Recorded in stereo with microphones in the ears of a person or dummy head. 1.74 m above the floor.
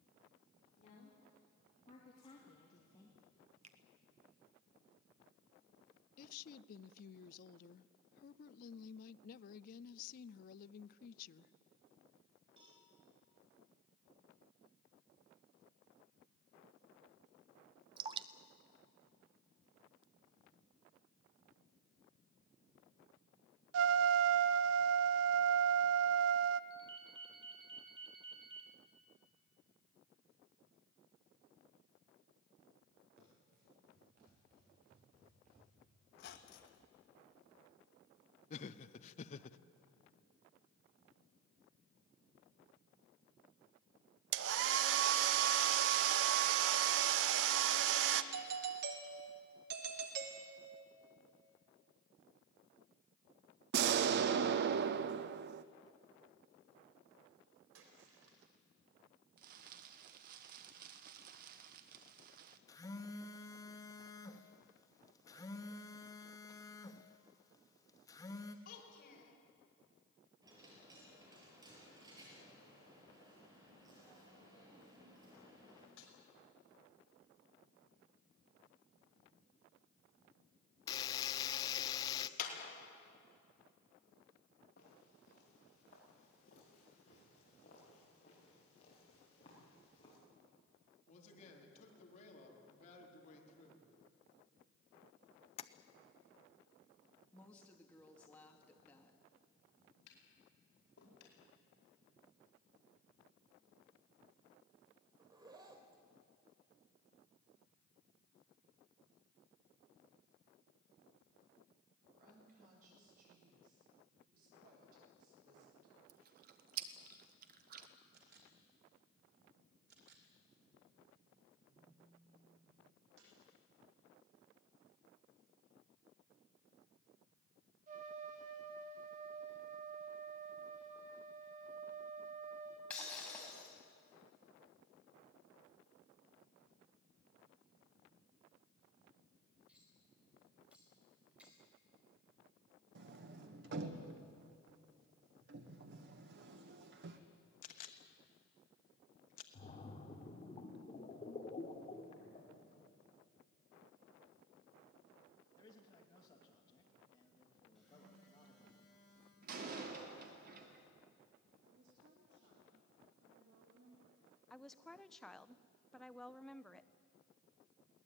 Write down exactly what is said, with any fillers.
No? Margaret's happy, do you think? If she had been a few years older, Herbert Linley might never again have seen her a living creature. Once again, they took the rail out and batted their way through. Most of the girls laughed at that. Unconscious genius, described explicitly. Such object, and therefore a boat not a I was quite a child, but I well remember it.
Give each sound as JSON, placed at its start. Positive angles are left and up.
{"t": 0.8, "sound": "a woman speaking", "side_deg": 45, "distance_m": 5.0}
{"t": 3.6, "sound": "a finger snap", "side_deg": -35, "distance_m": 0.7}
{"t": 6.2, "sound": "a woman speaking", "side_deg": 55, "distance_m": 0.5}
{"t": 12.6, "sound": "a cowbell", "side_deg": -30, "distance_m": 5.5}
{"t": 18.0, "sound": "dripping", "side_deg": -25, "distance_m": 0.8}
{"t": 23.7, "sound": "a trumpet", "side_deg": -75, "distance_m": 0.5}
{"t": 26.7, "sound": "a ringtone", "side_deg": -25, "distance_m": 3.5}
{"t": 33.2, "sound": "running footsteps", "side_deg": -55, "distance_m": 7.0}
{"t": 36.1, "sound": "a squeak", "side_deg": 55, "distance_m": 1.3}
{"t": 38.5, "sound": "laughter", "side_deg": 45, "distance_m": 0.8}
{"t": 44.3, "sound": "a hair dryer", "side_deg": -70, "distance_m": 0.9}
{"t": 48.3, "sound": "a doorbell", "side_deg": -60, "distance_m": 2.0}
{"t": 53.7, "sound": "an explosion", "side_deg": -60, "distance_m": 0.6}
{"t": 57.8, "sound": "a splash", "side_deg": -70, "distance_m": 3.5}
{"t": 59.4, "sound": "crumpling", "side_deg": -50, "distance_m": 1.1}
{"t": 62.7, "sound": "a phone buzzing", "side_deg": 15, "distance_m": 1.0}
{"t": 68.7, "sound": "a child speaking", "side_deg": 55, "distance_m": 5.0}
{"t": 70.4, "sound": "a dropped coin", "side_deg": -20, "distance_m": 6.0}
{"t": 76.0, "sound": "a snare drum", "side_deg": 75, "distance_m": 6.0}
{"t": 80.9, "sound": "a buzzer", "side_deg": 25, "distance_m": 0.7}
{"t": 82.4, "sound": "a clap", "side_deg": 55, "distance_m": 4.0}
{"t": 84.8, "sound": "footsteps", "side_deg": 55, "distance_m": 8.0}
{"t": 91.1, "sound": "a man speaking", "side_deg": 45, "distance_m": 4.5}
{"t": 95.6, "sound": "tapping", "side_deg": 30, "distance_m": 0.5}
{"t": 97.3, "sound": "a woman speaking", "side_deg": 15, "distance_m": 2.5}
{"t": 100.1, "sound": "tapping", "side_deg": 70, "distance_m": 5.0}
{"t": 105.2, "sound": "a zipper", "side_deg": -20, "distance_m": 2.5}
{"t": 112.1, "sound": "a woman speaking", "side_deg": -50, "distance_m": 8.5}
{"t": 116.1, "sound": "chewing", "side_deg": -50, "distance_m": 1.6}
{"t": 118.1, "sound": "a camera shutter", "side_deg": -55, "distance_m": 2.5}
{"t": 121.7, "sound": "a phone buzzing", "side_deg": -20, "distance_m": 3.5}
{"t": 123.2, "sound": "a dropped coin", "side_deg": -60, "distance_m": 7.5}
{"t": 127.9, "sound": "a trumpet", "side_deg": -45, "distance_m": 4.0}
{"t": 132.9, "sound": "breaking glass", "side_deg": 10, "distance_m": 5.0}
{"t": 139.7, "sound": "cutlery clinking", "side_deg": -5, "distance_m": 4.5}
{"t": 142.9, "sound": "a sliding door", "side_deg": -60, "distance_m": 1.3}
{"t": 147.6, "sound": "a camera shutter", "side_deg": 45, "distance_m": 1.1}
{"t": 149.5, "sound": "a splash", "side_deg": 35, "distance_m": 2.5}
{"t": 155.6, "sound": "a man speaking", "side_deg": 25, "distance_m": 3.0}
{"t": 157.8, "sound": "a phone buzzing", "side_deg": 5, "distance_m": 9.5}
{"t": 159.4, "sound": "a door slam", "side_deg": -50, "distance_m": 2.5}
{"t": 161.6, "sound": "a woman speaking", "side_deg": -65, "distance_m": 3.5}
{"t": 164.5, "sound": "a woman speaking", "side_deg": 0, "distance_m": 0.6}